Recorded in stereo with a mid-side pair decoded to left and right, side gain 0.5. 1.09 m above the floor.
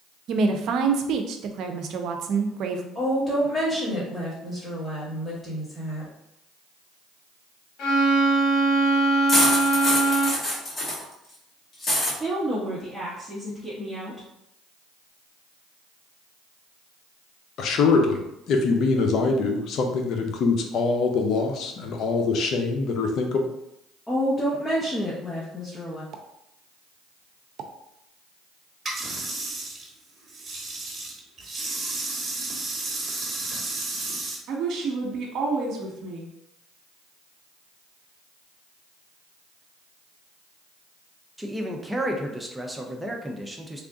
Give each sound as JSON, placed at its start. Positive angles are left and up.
{"t": 0.3, "sound": "a woman speaking", "azimuth_deg": -65, "distance_m": 0.6}
{"t": 3.0, "sound": "a woman speaking", "azimuth_deg": 15, "distance_m": 2.0}
{"t": 7.8, "sound": "a violin", "azimuth_deg": 65, "distance_m": 1.3}
{"t": 9.3, "sound": "cutlery clinking", "azimuth_deg": 30, "distance_m": 1.4}
{"t": 12.2, "sound": "a woman speaking", "azimuth_deg": -5, "distance_m": 1.1}
{"t": 17.6, "sound": "a man speaking", "azimuth_deg": 65, "distance_m": 0.7}
{"t": 24.1, "sound": "a woman speaking", "azimuth_deg": 10, "distance_m": 1.1}
{"t": 26.1, "sound": "a pop", "azimuth_deg": -65, "distance_m": 0.5}
{"t": 28.9, "sound": "a running tap", "azimuth_deg": -30, "distance_m": 1.4}
{"t": 34.5, "sound": "a woman speaking", "azimuth_deg": -60, "distance_m": 1.2}
{"t": 41.4, "sound": "a man speaking", "azimuth_deg": -5, "distance_m": 0.8}